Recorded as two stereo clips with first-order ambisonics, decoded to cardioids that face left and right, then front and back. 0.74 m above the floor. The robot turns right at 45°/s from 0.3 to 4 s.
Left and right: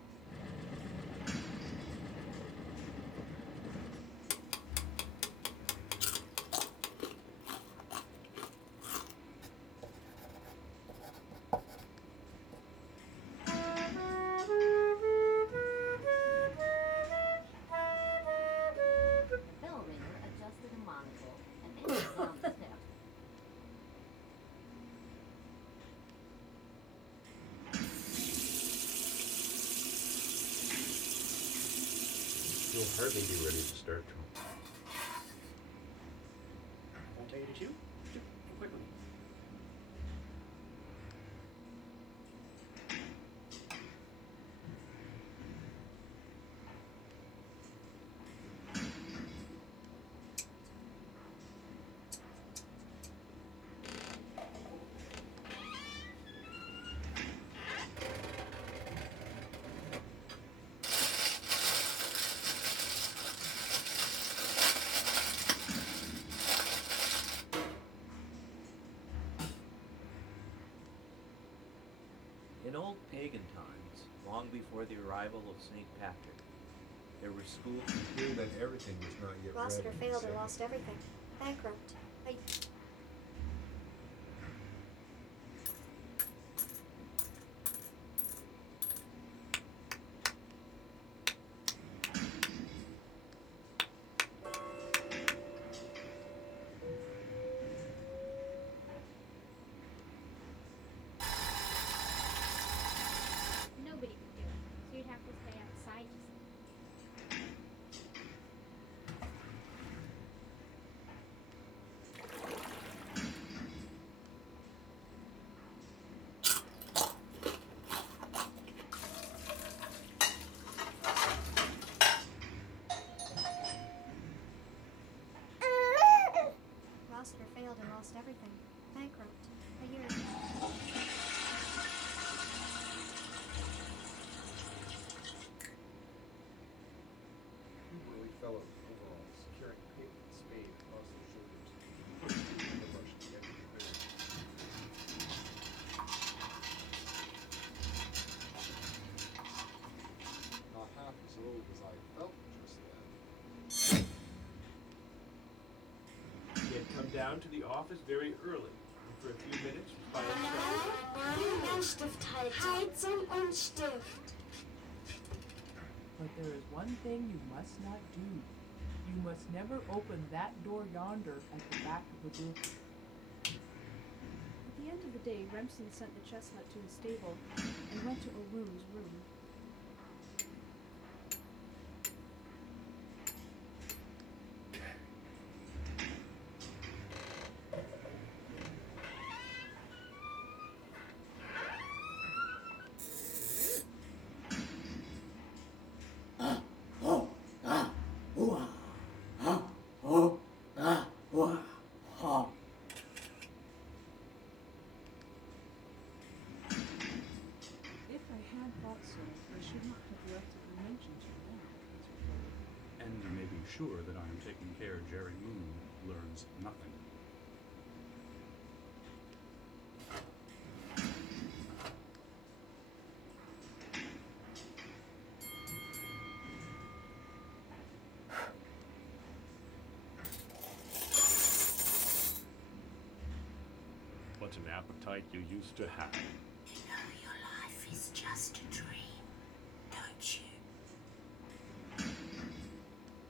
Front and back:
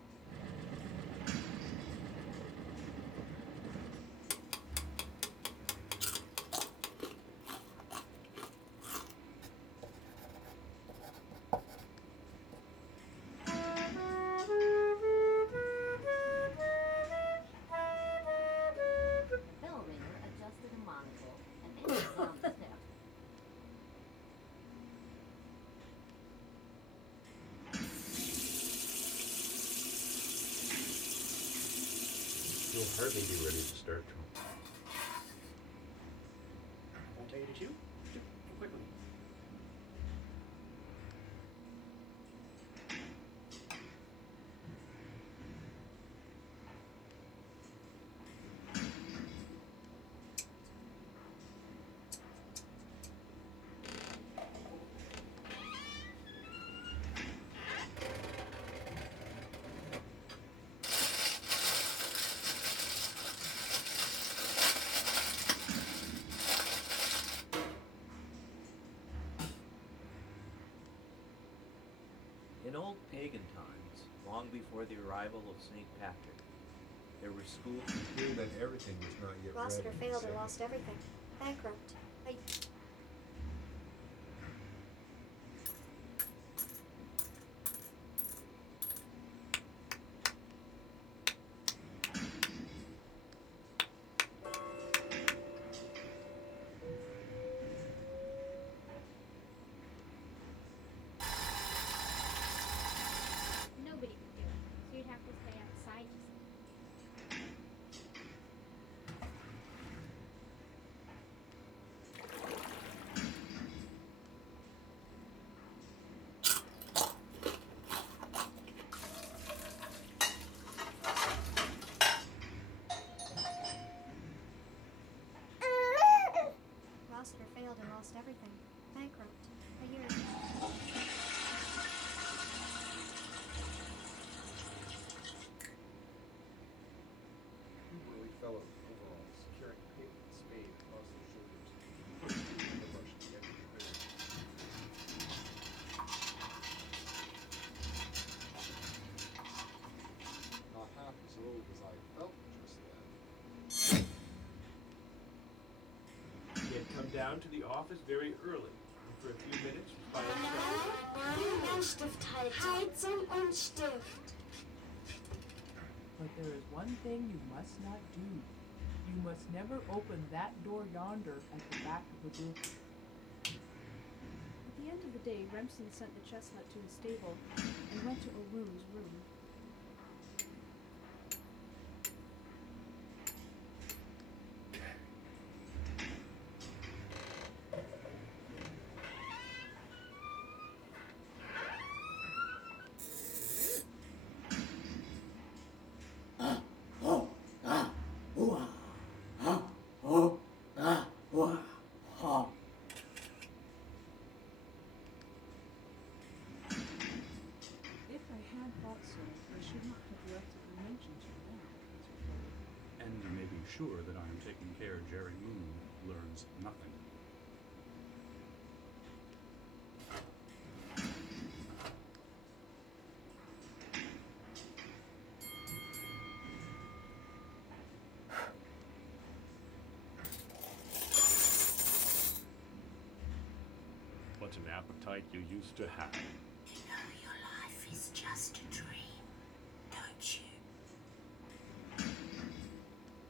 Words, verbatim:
You'll hardly be ready to start. I'll tell you to shoot. Shoot quickly. In old pagan times, long before the arrival of Saint Patrick, there were schools. Here that everything was not yet Rossiter ready. failed and lost everything. Bankrupt. I... failed and lost everything. Bankrupt. A year ago. Really fell overall, securing pick and spade across their shoulders. The rush to get clear. Not half as old as I felt just then. He had come down to the office very early, and for a few minutes was by himself. Ein Stift halten. Heizung und Stift. But there is one thing you must not do. You must never open that door yonder at the back of the building. At the end of the day, Remsen sent the chestnut to his stable and went to Orun's room. And you may be sure that I am taking care Jerry Moon learns nothing. What an appetite you used to have. You know your life is just a dream, don't you?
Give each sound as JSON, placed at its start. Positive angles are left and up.
{"t": 4.3, "sound": "ticking", "azimuth_deg": 60, "distance_m": 0.5}
{"t": 6.0, "sound": "chewing", "azimuth_deg": 80, "distance_m": 0.5}
{"t": 9.4, "sound": "writing", "azimuth_deg": -160, "distance_m": 1.0}
{"t": 13.4, "sound": "a flute", "azimuth_deg": -70, "distance_m": 1.3}
{"t": 19.5, "sound": "a woman speaking", "azimuth_deg": 40, "distance_m": 0.9}
{"t": 21.8, "sound": "a giggle", "azimuth_deg": -10, "distance_m": 0.9}
{"t": 27.8, "sound": "a running tap", "azimuth_deg": -65, "distance_m": 0.8}
{"t": 32.7, "sound": "a man speaking", "azimuth_deg": 40, "distance_m": 1.9}
{"t": 34.4, "sound": "dishes clattering", "azimuth_deg": 5, "distance_m": 0.9}
{"t": 37.0, "sound": "a man speaking", "azimuth_deg": -110, "distance_m": 1.5}
{"t": 43.7, "sound": "tapping", "azimuth_deg": -5, "distance_m": 1.0}
{"t": 50.4, "sound": "scissors", "azimuth_deg": 10, "distance_m": 1.4}
{"t": 53.8, "sound": "a squeak", "azimuth_deg": 30, "distance_m": 0.7}
{"t": 58.0, "sound": "a rattle", "azimuth_deg": -90, "distance_m": 1.8}
{"t": 60.8, "sound": "crumpling", "azimuth_deg": -55, "distance_m": 1.4}
{"t": 67.5, "sound": "a door slam", "azimuth_deg": -135, "distance_m": 1.1}
{"t": 69.4, "sound": "a snare drum", "azimuth_deg": 25, "distance_m": 1.7}
{"t": 72.6, "sound": "a man speaking", "azimuth_deg": -65, "distance_m": 0.8}
{"t": 77.9, "sound": "a man speaking", "azimuth_deg": -155, "distance_m": 1.1}
{"t": 79.5, "sound": "a woman speaking", "azimuth_deg": -100, "distance_m": 1.9}
{"t": 82.5, "sound": "a crack", "azimuth_deg": 55, "distance_m": 0.9}
{"t": 85.7, "sound": "a dropped coin", "azimuth_deg": 50, "distance_m": 1.7}
{"t": 89.5, "sound": "a clap", "azimuth_deg": 5, "distance_m": 0.6}
{"t": 94.4, "sound": "ticking", "azimuth_deg": -15, "distance_m": 0.9}
{"t": 96.8, "sound": "an alarm", "azimuth_deg": -85, "distance_m": 2.5}
{"t": 101.2, "sound": "boiling", "azimuth_deg": -115, "distance_m": 1.7}
{"t": 103.8, "sound": "a woman speaking", "azimuth_deg": -10, "distance_m": 0.7}
{"t": 109.1, "sound": "a splash", "azimuth_deg": 35, "distance_m": 2.0}
{"t": 112.1, "sound": "a splash", "azimuth_deg": -5, "distance_m": 0.5}
{"t": 116.4, "sound": "chewing", "azimuth_deg": -140, "distance_m": 0.9}
{"t": 118.9, "sound": "dishes clattering", "azimuth_deg": 75, "distance_m": 0.5}
{"t": 122.9, "sound": "a doorbell", "azimuth_deg": -95, "distance_m": 2.0}
{"t": 125.6, "sound": "a baby crying", "azimuth_deg": -75, "distance_m": 0.6}
{"t": 127.1, "sound": "a woman speaking", "azimuth_deg": -135, "distance_m": 0.5}
{"t": 130.2, "sound": "a toilet flushing", "azimuth_deg": 40, "distance_m": 1.8}
{"t": 135.6, "sound": "a finger snap", "azimuth_deg": 40, "distance_m": 0.8}
{"t": 137.9, "sound": "a man speaking", "azimuth_deg": 20, "distance_m": 1.7}
{"t": 143.8, "sound": "dripping", "azimuth_deg": -85, "distance_m": 1.3}
{"t": 150.7, "sound": "a man speaking", "azimuth_deg": 60, "distance_m": 1.9}
{"t": 153.7, "sound": "a thud", "azimuth_deg": 5, "distance_m": 0.7}
{"t": 156.7, "sound": "a man speaking", "azimuth_deg": 30, "distance_m": 2.0}
{"t": 159.9, "sound": "a cupboard door", "azimuth_deg": 40, "distance_m": 2.0}
{"t": 166.2, "sound": "a woman speaking", "azimuth_deg": -40, "distance_m": 0.7}
{"t": 172.6, "sound": "a finger snap", "azimuth_deg": 75, "distance_m": 1.5}
{"t": 174.7, "sound": "a woman speaking", "azimuth_deg": -30, "distance_m": 0.6}
{"t": 180.4, "sound": "hammering", "azimuth_deg": 35, "distance_m": 1.9}
{"t": 184.7, "sound": "whispering", "azimuth_deg": -150, "distance_m": 0.5}
{"t": 187.1, "sound": "a squeak", "azimuth_deg": 30, "distance_m": 1.6}
{"t": 193.0, "sound": "a zipper", "azimuth_deg": -125, "distance_m": 0.7}
{"t": 196.4, "sound": "a shout", "azimuth_deg": 20, "distance_m": 1.0}
{"t": 202.9, "sound": "a camera shutter", "azimuth_deg": -120, "distance_m": 1.4}
{"t": 208.1, "sound": "a woman speaking", "azimuth_deg": -105, "distance_m": 1.0}
{"t": 213.0, "sound": "a man speaking", "azimuth_deg": 170, "distance_m": 0.5}
{"t": 219.9, "sound": "a drawer", "azimuth_deg": -125, "distance_m": 1.6}
{"t": 225.4, "sound": "a bell", "azimuth_deg": -140, "distance_m": 0.8}
{"t": 228.3, "sound": "breathing", "azimuth_deg": -140, "distance_m": 1.2}
{"t": 230.2, "sound": "a dropped coin", "azimuth_deg": 5, "distance_m": 1.0}
{"t": 234.4, "sound": "a man speaking", "azimuth_deg": -130, "distance_m": 0.6}
{"t": 236.7, "sound": "whispering", "azimuth_deg": 35, "distance_m": 1.8}